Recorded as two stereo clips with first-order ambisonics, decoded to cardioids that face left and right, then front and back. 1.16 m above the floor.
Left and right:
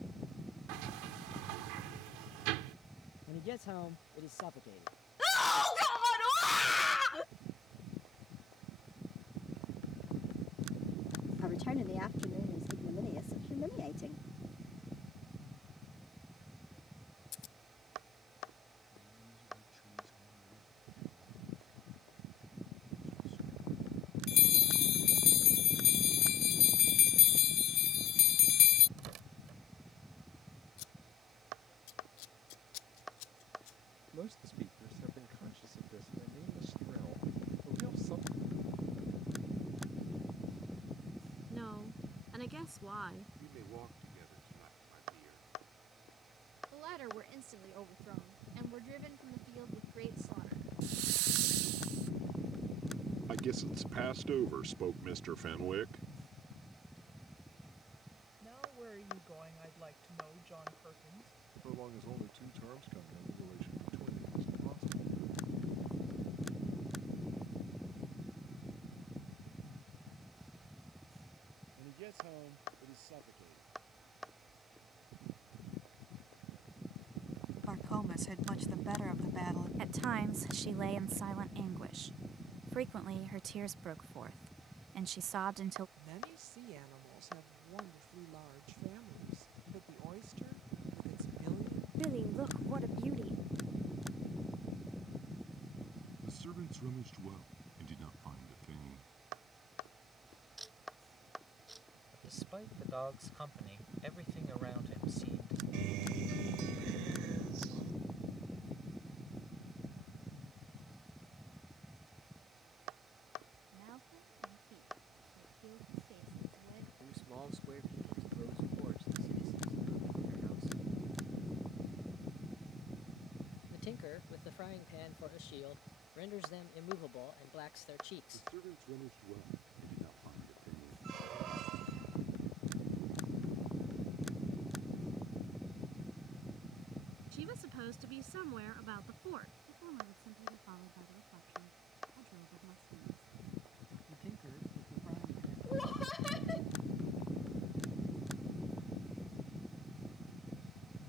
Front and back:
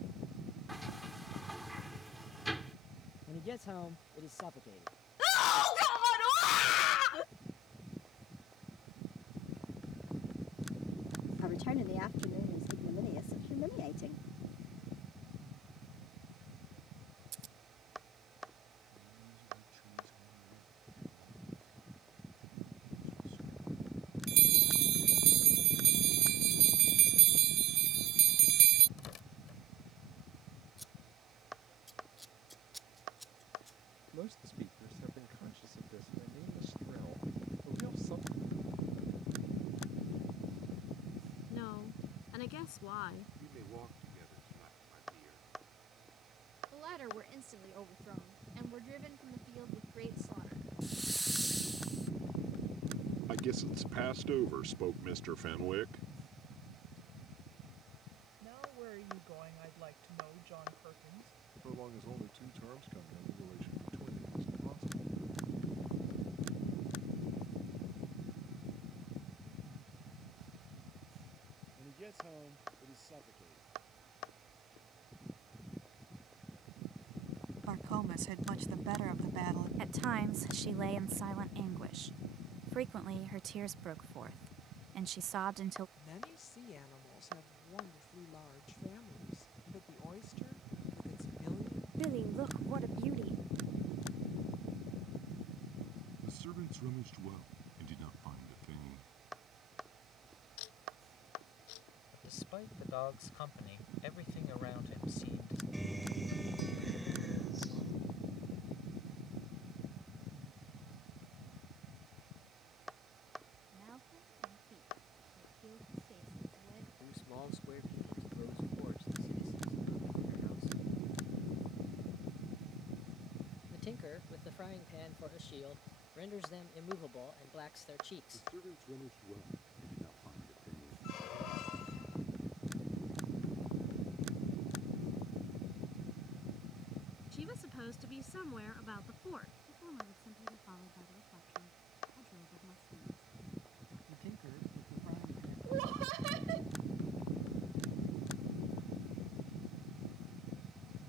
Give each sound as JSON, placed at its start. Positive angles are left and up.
{"t": 0.7, "sound": "a sliding door", "azimuth_deg": -95}
{"t": 3.3, "sound": "a man speaking", "azimuth_deg": 65}
{"t": 5.2, "sound": "a scream", "azimuth_deg": 15}
{"t": 11.4, "sound": "a woman speaking", "azimuth_deg": 20}
{"t": 17.3, "sound": "scissors", "azimuth_deg": 135}
{"t": 18.9, "sound": "a man speaking", "azimuth_deg": 180}
{"t": 24.3, "sound": "a bell", "azimuth_deg": 135}
{"t": 29.0, "sound": "tearing paper", "azimuth_deg": -50}
{"t": 30.8, "sound": "scissors", "azimuth_deg": 90}
{"t": 34.1, "sound": "a man speaking", "azimuth_deg": -150}
{"t": 41.5, "sound": "a woman speaking", "azimuth_deg": -5}
{"t": 43.4, "sound": "a man speaking", "azimuth_deg": -130}
{"t": 46.7, "sound": "a woman speaking", "azimuth_deg": -125}
{"t": 50.8, "sound": "a hiss", "azimuth_deg": -95}
{"t": 53.3, "sound": "a man speaking", "azimuth_deg": -145}
{"t": 58.4, "sound": "a woman speaking", "azimuth_deg": -175}
{"t": 61.6, "sound": "a man speaking", "azimuth_deg": -135}
{"t": 71.8, "sound": "a man speaking", "azimuth_deg": -95}
{"t": 77.7, "sound": "a woman speaking", "azimuth_deg": -170}
{"t": 79.8, "sound": "a woman speaking", "azimuth_deg": -135}
{"t": 86.0, "sound": "a woman speaking", "azimuth_deg": -60}
{"t": 92.0, "sound": "a woman speaking", "azimuth_deg": -155}
{"t": 96.2, "sound": "a man speaking", "azimuth_deg": -155}
{"t": 100.6, "sound": "ticking", "azimuth_deg": -5}
{"t": 102.1, "sound": "a man speaking", "azimuth_deg": -5}
{"t": 105.7, "sound": "a guitar", "azimuth_deg": -90}
{"t": 113.7, "sound": "a woman speaking", "azimuth_deg": -110}
{"t": 117.0, "sound": "a man speaking", "azimuth_deg": -30}
{"t": 123.7, "sound": "a man speaking", "azimuth_deg": 65}
{"t": 128.3, "sound": "a man speaking", "azimuth_deg": -85}
{"t": 131.0, "sound": "a squeak", "azimuth_deg": -40}
{"t": 137.3, "sound": "a woman speaking", "azimuth_deg": -85}
{"t": 139.7, "sound": "a woman speaking", "azimuth_deg": -85}
{"t": 144.1, "sound": "a man speaking", "azimuth_deg": -175}
{"t": 145.7, "sound": "laughter", "azimuth_deg": 170}